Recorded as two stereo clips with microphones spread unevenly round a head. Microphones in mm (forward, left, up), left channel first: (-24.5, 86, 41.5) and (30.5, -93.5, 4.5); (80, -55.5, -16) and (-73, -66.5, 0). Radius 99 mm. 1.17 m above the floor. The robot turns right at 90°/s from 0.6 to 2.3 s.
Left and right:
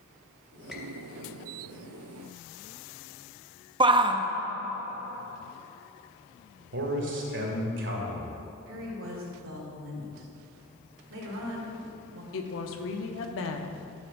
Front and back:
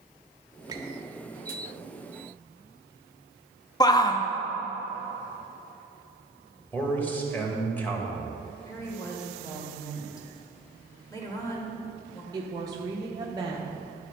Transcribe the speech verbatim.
Bam! Horace M. Calhoun. Harry was a dull minute. Later on, while it was reading a bell,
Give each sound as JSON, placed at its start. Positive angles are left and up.
{"t": 0.7, "sound": "a squeak", "azimuth_deg": 175, "distance_m": 0.7}
{"t": 3.8, "sound": "a shout", "azimuth_deg": -40, "distance_m": 0.6}
{"t": 6.7, "sound": "a man speaking", "azimuth_deg": -75, "distance_m": 1.6}
{"t": 8.7, "sound": "a woman speaking", "azimuth_deg": -65, "distance_m": 1.9}
{"t": 12.3, "sound": "a woman speaking", "azimuth_deg": 110, "distance_m": 0.8}